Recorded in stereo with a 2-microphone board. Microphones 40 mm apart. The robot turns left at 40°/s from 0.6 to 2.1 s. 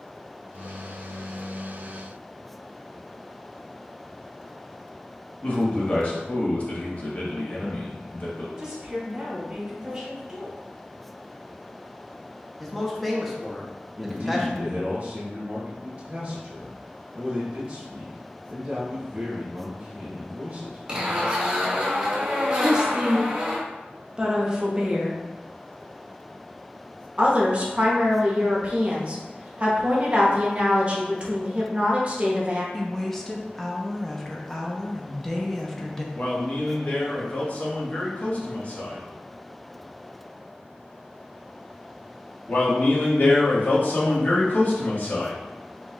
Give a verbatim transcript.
The little blue guy supposed that he was a deadly enemy, that the disappeared now will be a confession of guilt. His most famous work, The Confession. They had all seemed remarkably taciturn, and when they did speak, endowed with very uncanny voices. This thing, but I forbear. Others, primarily Europeans, have pointed out the analogy between the hypnotic state of acting. He wasted hour after hour, and day after day. While kneeling there, I felt someone very close to my side. While kneeling there, I felt someone very close to my side.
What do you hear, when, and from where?
5.4 s a man speaking: 35° left (ahead or behind), 1.2 m
8.6 s a woman speaking: 20° right (ahead or behind), 1.5 m
12.6 s a man speaking: centre (ahead or behind), 0.7 m
14.0 s a man speaking: 35° right (ahead or behind), 0.8 m
20.9 s a zipper: 20° right (ahead or behind), 0.9 m
22.6 s a woman speaking: 20° right (ahead or behind), 0.8 m
27.2 s a woman speaking: 40° right (ahead or behind), 0.8 m
32.7 s a woman speaking: 5° left (ahead or behind), 0.7 m
36.1 s a man speaking: 35° left (ahead or behind), 1.0 m
42.5 s a man speaking: 50° left (ahead or behind), 1.4 m